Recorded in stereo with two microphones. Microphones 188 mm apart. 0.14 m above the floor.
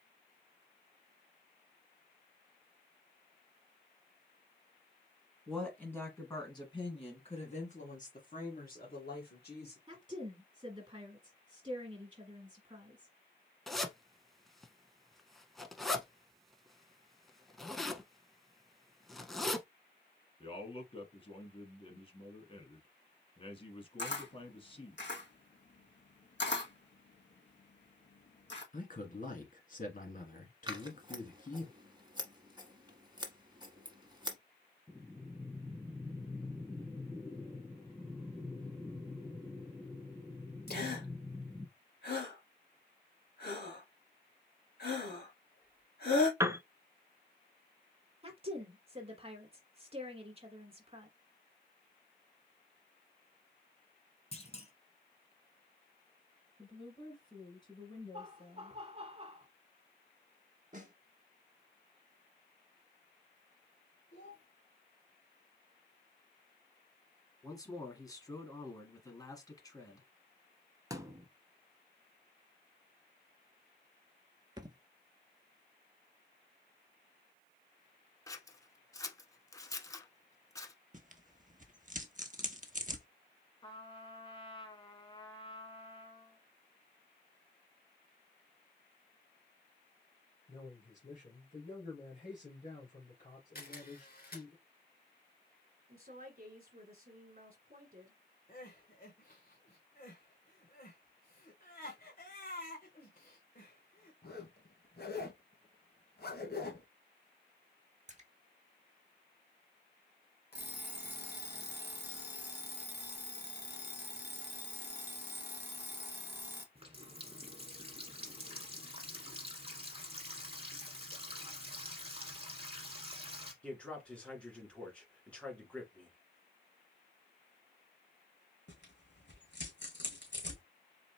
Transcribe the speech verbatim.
What, in Doctor Barton's opinion, could have influenced the framers of the life of Jesus? Captain, said the pirates, staring at each other in surprise. They all looked up as Langdon and his mother entered, and as he was going to find a seat... I could like, said my mother, to look through the keyhole. Captain, said the pirates, staring at each other in surprise. The bluebird flew to the windowsill. Once more he strode onward with elastic tread. Knowing his mission, the younger man hastened down from the copse and managed to... And so I gazed where the Singing Mouse pointed. He had dropped his hydrogen torch and tried to grip me.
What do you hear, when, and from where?
5.5 s a woman speaking: centre (ahead or behind), 1.6 m; by 9.8 s 60° left (ahead or behind), 3 m
9.9 s a woman speaking: 25° right (ahead or behind), 2.0 m
13.7 s a zipper: centre (ahead or behind), 0.6 m
20.4 s a man speaking: 30° left (ahead or behind), 1.1 m
24.0 s a camera shutter: 75° left (ahead or behind), 2.5 m
28.7 s a man speaking: 45° left (ahead or behind), 1.6 m
30.7 s scissors: 25° right (ahead or behind), 1.2 m
34.9 s breathing: 5° left (ahead or behind), 0.6 m
40.7 s a gasp: 60° left (ahead or behind), 3 m
46.4 s a piano: 15° right (ahead or behind), 0.6 m
48.2 s a woman speaking: 30° right (ahead or behind), 1.3 m
54.3 s a clunk: 35° left (ahead or behind), 1.0 m
56.6 s a woman speaking: 25° left (ahead or behind), 2.0 m
58.1 s laughter: 30° right (ahead or behind), 1.3 m
60.7 s a snare drum: 45° right (ahead or behind), 0.8 m
64.1 s a child speaking: 70° left (ahead or behind), 2.5 m
67.4 s a man speaking: 20° left (ahead or behind), 1.1 m
70.9 s a thud: 15° right (ahead or behind), 0.9 m
74.6 s a thud: 20° right (ahead or behind), 0.5 m
78.3 s scissors: 20° left (ahead or behind), 0.6 m
80.9 s tearing paper: 45° right (ahead or behind), 0.6 m
83.6 s a trumpet: 25° left (ahead or behind), 0.9 m
90.5 s a man speaking: 50° left (ahead or behind), 2.5 m
93.5 s a camera shutter: 55° left (ahead or behind), 2 m
95.9 s a woman speaking: 45° right (ahead or behind), 1.6 m
98.5 s crying: 50° left (ahead or behind), 1.9 m
104.2 s a zipper: 60° left (ahead or behind), 1.5 m
108.1 s a splash: 40° right (ahead or behind), 0.8 m
110.5 s an alarm clock: 60° left (ahead or behind), 0.9 m
116.8 s a running tap: 30° right (ahead or behind), 1.1 m
123.6 s a man speaking: 5° left (ahead or behind), 1.8 m
128.7 s tearing paper: 70° left (ahead or behind), 2.5 m